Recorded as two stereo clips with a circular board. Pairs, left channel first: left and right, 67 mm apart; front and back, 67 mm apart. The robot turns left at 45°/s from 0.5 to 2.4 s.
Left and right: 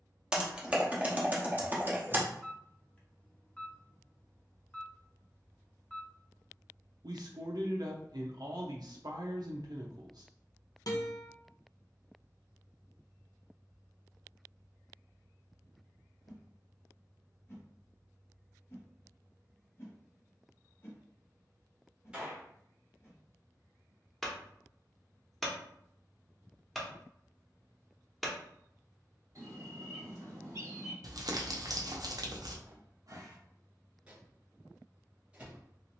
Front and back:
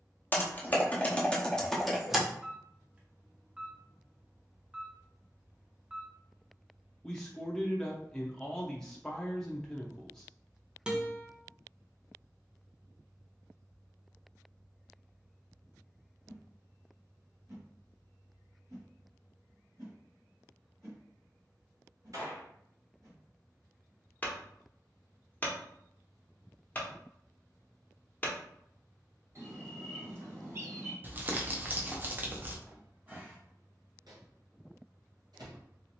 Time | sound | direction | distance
0.3 | typing on a keyboard | 20° right | 0.7 m
2.4 | a camera shutter | 135° left | 0.8 m
7.0 | a man speaking | 85° right | 0.5 m
10.9 | a guitar | 105° left | 0.7 m
16.3 | a whoosh | 145° left | 1.7 m
22.1 | a gunshot | 165° right | 1.3 m
24.2 | a clunk | 5° left | 0.9 m
29.4 | a bird | 130° right | 1.5 m
31.0 | crumpling | 115° right | 0.6 m
32.7 | a cupboard door | 120° right | 1.0 m
34.1 | a microwave | 165° right | 1.0 m